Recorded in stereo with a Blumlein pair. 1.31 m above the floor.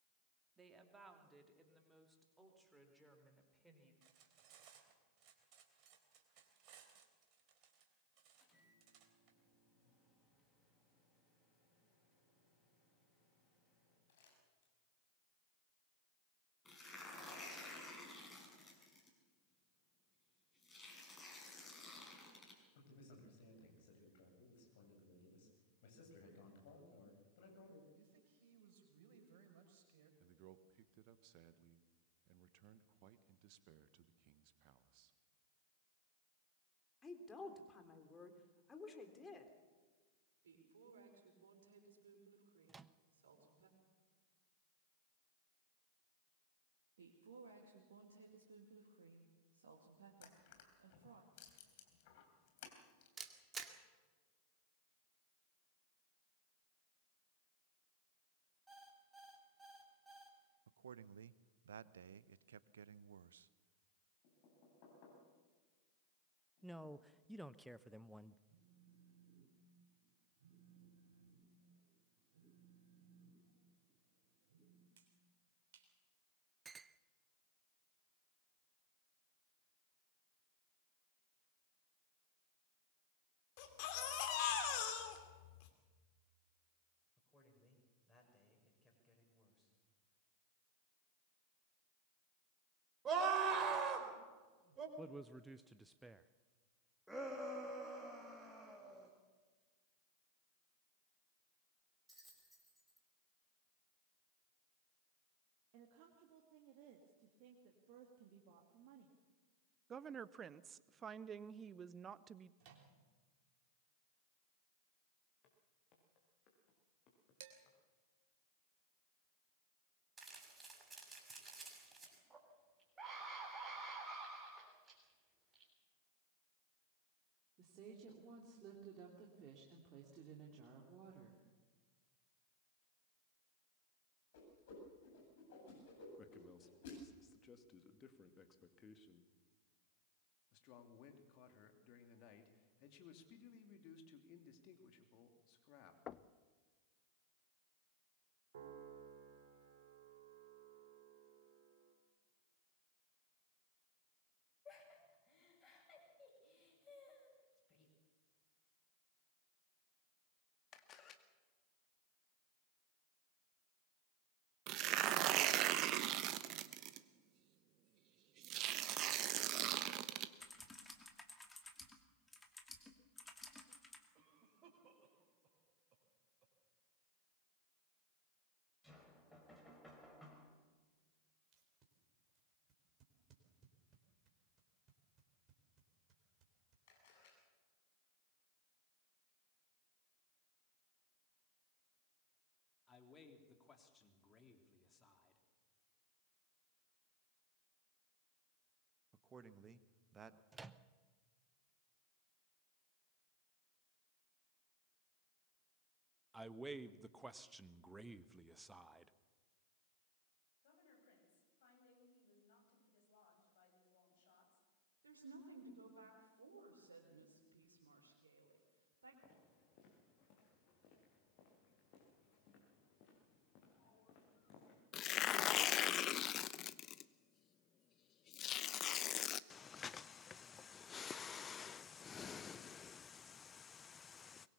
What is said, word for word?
They abounded in the most ultra-German opinion. The misunderstandings that had driven this splendid ways. My sister had gone to Baltimore, but I brought her. Do you think he was really very much scared? And the girl picked it up sadly and returned quite in despair to the king's palace. I don't, upon my word. I wish I did. Beat four eggs with one tablespoon of cream, salt and pepper. Beat four eggs with one tablespoon of cream, salt and pepper, and fry. Accordingly, that day it kept getting worse. No, you don't care for them one. Accordingly, that day it kept getting worse. Blood was reduced to despair. And a comfortable thing it is to think that birth can be bought for money. Governor Prince, finding he was not to be... The sage at once lifted up the fish and placed it in a jar of water. Recamel's face suggested a different expectation. A strong wind caught her during the night, and she was speedily reduced to indistinguishable scrap. I waved the question gravely aside. Accordingly, that... I waved the question gravely aside. Governor Prince, finding he was not to be dislodged by these long shots. There's nothing to go back for, said Miss Peacemarsh gaily. Thank you.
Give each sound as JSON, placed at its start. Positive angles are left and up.
{"t": 0.6, "sound": "a woman speaking", "azimuth_deg": -20, "distance_m": 2.5}
{"t": 4.0, "sound": "cutlery clinking", "azimuth_deg": -40, "distance_m": 3.5}
{"t": 8.3, "sound": "a microwave", "azimuth_deg": 15, "distance_m": 8.5}
{"t": 14.1, "sound": "crumpling", "azimuth_deg": 60, "distance_m": 7.0}
{"t": 16.6, "sound": "tearing paper", "azimuth_deg": 15, "distance_m": 6.0}
{"t": 22.8, "sound": "a man speaking", "azimuth_deg": 55, "distance_m": 8.0}
{"t": 27.9, "sound": "a man speaking", "azimuth_deg": -50, "distance_m": 6.0}
{"t": 30.2, "sound": "a man speaking", "azimuth_deg": -45, "distance_m": 1.5}
{"t": 37.0, "sound": "a woman speaking", "azimuth_deg": 15, "distance_m": 3.5}
{"t": 40.4, "sound": "a woman speaking", "azimuth_deg": -65, "distance_m": 5.5}
{"t": 42.7, "sound": "a microwave", "azimuth_deg": -15, "distance_m": 0.7}
{"t": 47.0, "sound": "a woman speaking", "azimuth_deg": -65, "distance_m": 2.5}
{"t": 50.2, "sound": "crushing", "azimuth_deg": 50, "distance_m": 3.5}
{"t": 53.2, "sound": "a camera shutter", "azimuth_deg": -20, "distance_m": 1.9}
{"t": 58.7, "sound": "an alarm clock", "azimuth_deg": -10, "distance_m": 5.0}
{"t": 60.7, "sound": "a man speaking", "azimuth_deg": -65, "distance_m": 0.7}
{"t": 64.2, "sound": "knocking", "azimuth_deg": 45, "distance_m": 8.0}
{"t": 66.6, "sound": "a man speaking", "azimuth_deg": 0, "distance_m": 0.7}
{"t": 68.5, "sound": "a phone buzzing", "azimuth_deg": -60, "distance_m": 7.0}
{"t": 75.0, "sound": "a finger snap", "azimuth_deg": -55, "distance_m": 4.0}
{"t": 76.7, "sound": "a clink", "azimuth_deg": -20, "distance_m": 0.8}
{"t": 83.6, "sound": "a baby crying", "azimuth_deg": 45, "distance_m": 3.0}
{"t": 87.2, "sound": "a man speaking", "azimuth_deg": 10, "distance_m": 7.0}
{"t": 93.0, "sound": "a scream", "azimuth_deg": -25, "distance_m": 4.5}
{"t": 95.0, "sound": "a man speaking", "azimuth_deg": -10, "distance_m": 0.7}
{"t": 97.1, "sound": "a shout", "azimuth_deg": 0, "distance_m": 3.0}
{"t": 102.1, "sound": "a bell", "azimuth_deg": -5, "distance_m": 7.0}
{"t": 105.7, "sound": "a woman speaking", "azimuth_deg": -45, "distance_m": 2.5}
{"t": 109.9, "sound": "a woman speaking", "azimuth_deg": -25, "distance_m": 0.8}
{"t": 112.6, "sound": "a microwave", "azimuth_deg": -40, "distance_m": 3.5}
{"t": 115.4, "sound": "footsteps", "azimuth_deg": 35, "distance_m": 7.5}
{"t": 117.4, "sound": "dishes clattering", "azimuth_deg": -50, "distance_m": 3.0}
{"t": 120.2, "sound": "crumpling", "azimuth_deg": -15, "distance_m": 6.5}
{"t": 122.3, "sound": "a scream", "azimuth_deg": -15, "distance_m": 3.5}
{"t": 127.6, "sound": "a woman speaking", "azimuth_deg": -35, "distance_m": 3.0}
{"t": 134.3, "sound": "a whoosh", "azimuth_deg": 55, "distance_m": 8.5}
{"t": 136.2, "sound": "a man speaking", "azimuth_deg": 25, "distance_m": 2.5}
{"t": 140.5, "sound": "a man speaking", "azimuth_deg": 40, "distance_m": 3.0}
{"t": 146.1, "sound": "knocking", "azimuth_deg": 25, "distance_m": 0.7}
{"t": 148.5, "sound": "a piano", "azimuth_deg": -60, "distance_m": 4.0}
{"t": 154.7, "sound": "laughter", "azimuth_deg": 20, "distance_m": 9.0}
{"t": 160.7, "sound": "a camera shutter", "azimuth_deg": 30, "distance_m": 1.9}
{"t": 164.7, "sound": "tearing paper", "azimuth_deg": -40, "distance_m": 1.1}
{"t": 170.4, "sound": "typing on a keyboard", "azimuth_deg": 5, "distance_m": 2.5}
{"t": 174.2, "sound": "a cough", "azimuth_deg": -30, "distance_m": 5.5}
{"t": 178.8, "sound": "knocking", "azimuth_deg": 5, "distance_m": 5.0}
{"t": 181.5, "sound": "tape being pulled", "azimuth_deg": -30, "distance_m": 4.0}
{"t": 186.9, "sound": "a camera shutter", "azimuth_deg": 55, "distance_m": 8.0}
{"t": 192.9, "sound": "a man speaking", "azimuth_deg": 20, "distance_m": 3.5}
{"t": 199.1, "sound": "a man speaking", "azimuth_deg": -20, "distance_m": 1.3}
{"t": 200.5, "sound": "a microwave", "azimuth_deg": -15, "distance_m": 0.8}
{"t": 206.3, "sound": "a man speaking", "azimuth_deg": -10, "distance_m": 1.1}
{"t": 210.6, "sound": "a woman speaking", "azimuth_deg": 60, "distance_m": 8.5}
{"t": 215.0, "sound": "a woman speaking", "azimuth_deg": -70, "distance_m": 4.0}
{"t": 219.2, "sound": "footsteps", "azimuth_deg": 45, "distance_m": 6.5}
{"t": 224.9, "sound": "tearing paper", "azimuth_deg": 30, "distance_m": 0.7}
{"t": 229.5, "sound": "breathing", "azimuth_deg": 20, "distance_m": 0.6}